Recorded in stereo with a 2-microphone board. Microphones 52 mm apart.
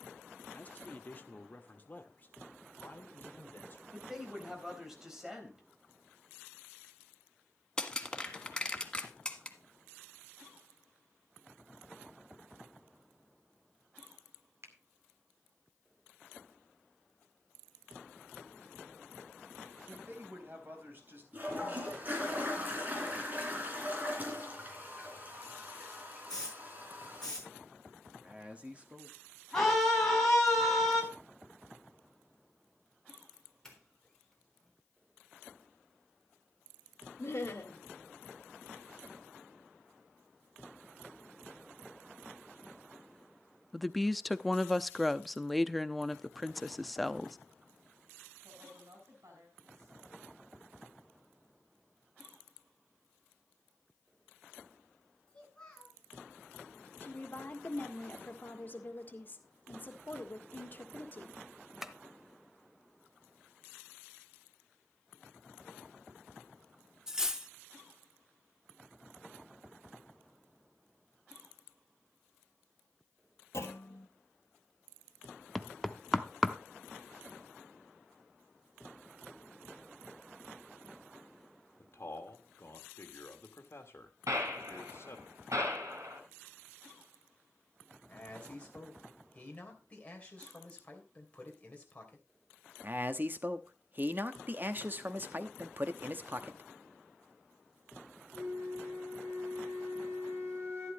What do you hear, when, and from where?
0.5 s a man speaking: 30° left (ahead or behind), 1.0 m; by 3.8 s 40° left (ahead or behind), 2.5 m
3.9 s a man speaking: 10° right (ahead or behind), 3.5 m
7.8 s crushing: 15° left (ahead or behind), 1.3 m
14.6 s a finger snap: 60° right (ahead or behind), 2 m
19.9 s a man speaking: 40° right (ahead or behind), 3.5 m
21.3 s a toilet flushing: 35° right (ahead or behind), 3.5 m
26.3 s a hiss: 10° left (ahead or behind), 8.5 m
28.2 s a man speaking: 25° right (ahead or behind), 1.3 m
29.5 s a scream: 5° left (ahead or behind), 6.5 m
33.3 s a doorbell: 10° left (ahead or behind), 3.5 m
37.2 s laughter: 60° left (ahead or behind), 1.9 m
43.7 s a woman speaking: centre (ahead or behind), 0.6 m
48.4 s a woman speaking: 85° right, 4 m
55.3 s a child speaking: 20° left (ahead or behind), 5 m
57.0 s a woman speaking: 35° left (ahead or behind), 1.5 m
61.8 s tapping: 5° right (ahead or behind), 0.8 m
67.1 s cutlery clinking: 10° right (ahead or behind), 0.7 m
73.5 s a clunk: 60° left (ahead or behind), 2 m
75.5 s knocking: 5° left (ahead or behind), 0.7 m
81.8 s a man speaking: 55° left (ahead or behind), 2 m
84.3 s a gunshot: 85° right, 3.5 m
88.1 s a man speaking: 25° left (ahead or behind), 3 m
92.8 s a man speaking: 40° right (ahead or behind), 0.9 m
98.3 s a flute: 60° right (ahead or behind), 9 m